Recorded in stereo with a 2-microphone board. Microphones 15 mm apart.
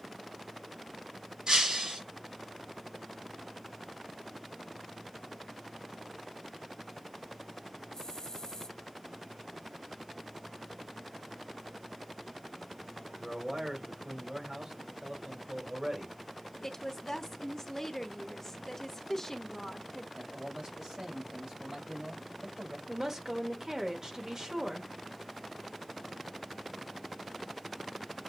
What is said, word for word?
There are wires between your house and the telephone pole already. It was thus in his later years that his fishing rod had... They're almost the same things for my dinner. We must go in the carriage, to be sure.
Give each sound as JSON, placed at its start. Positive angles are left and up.
{"t": 1.5, "sound": "breaking glass", "side_deg": -65, "distance_m": 2.0}
{"t": 7.9, "sound": "a hiss", "side_deg": 45, "distance_m": 1.6}
{"t": 13.2, "sound": "a man speaking", "side_deg": -55, "distance_m": 1.7}
{"t": 16.6, "sound": "a woman speaking", "side_deg": 25, "distance_m": 0.8}
{"t": 20.1, "sound": "a man speaking", "side_deg": -55, "distance_m": 2.0}
{"t": 22.9, "sound": "a woman speaking", "side_deg": -40, "distance_m": 1.1}